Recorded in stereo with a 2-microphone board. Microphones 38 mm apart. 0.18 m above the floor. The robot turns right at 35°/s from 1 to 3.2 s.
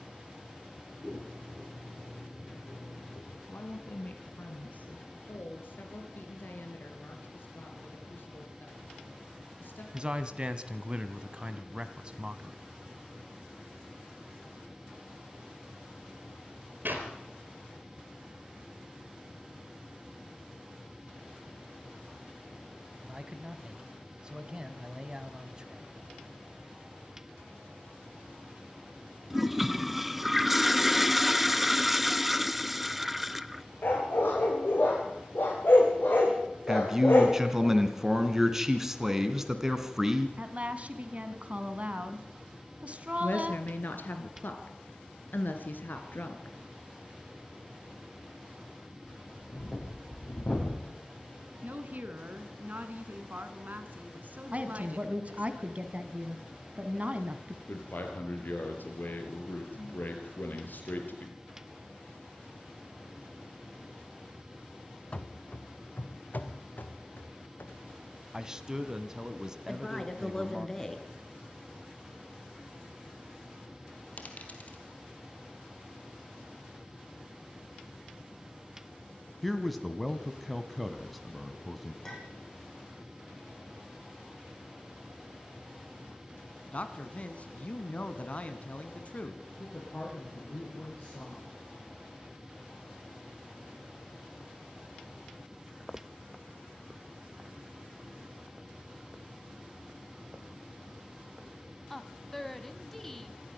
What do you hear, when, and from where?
1.0 s scissors: 10° left (ahead or behind), 7 m; by 3.3 s 85° left, 7 m
3.5 s a woman speaking: 55° left (ahead or behind), 1.6 m
5.1 s a woman speaking: 65° left (ahead or behind), 4 m
9.9 s a man speaking: 25° right (ahead or behind), 1.1 m
16.9 s a clap: 60° right (ahead or behind), 4 m
23.0 s a man speaking: 20° right (ahead or behind), 1.4 m
29.3 s a toilet flushing: 5° right (ahead or behind), 0.6 m
33.8 s a dog barking: 70° left (ahead or behind), 6.5 m
36.7 s a man speaking: 10° right (ahead or behind), 2 m
40.4 s a woman speaking: 35° right (ahead or behind), 1.9 m
43.2 s a woman speaking: 60° left (ahead or behind), 2.5 m
49.0 s breathing: 30° left (ahead or behind), 9.5 m
51.6 s a woman speaking: 50° right (ahead or behind), 2.5 m
54.5 s a woman speaking: 35° right (ahead or behind), 1.5 m
57.7 s a man speaking: 60° left (ahead or behind), 4 m
65.1 s running footsteps: 35° left (ahead or behind), 1.2 m; by 67.7 s 60° left (ahead or behind), 4 m
68.3 s a man speaking: 10° right (ahead or behind), 1.1 m
69.7 s a woman speaking: 15° left (ahead or behind), 2.5 m
74.2 s a dropped coin: 45° left (ahead or behind), 3 m
79.4 s a man speaking: 5° left (ahead or behind), 1.1 m
82.0 s a clink: 15° left (ahead or behind), 5.5 m
86.7 s a man speaking: 40° left (ahead or behind), 1.7 m
89.6 s a woman speaking: 40° left (ahead or behind), 7.5 m
95.8 s footsteps: 25° left (ahead or behind), 0.7 m; by 102.9 s 30° right (ahead or behind), 5 m
101.9 s a woman speaking: 10° left (ahead or behind), 1.0 m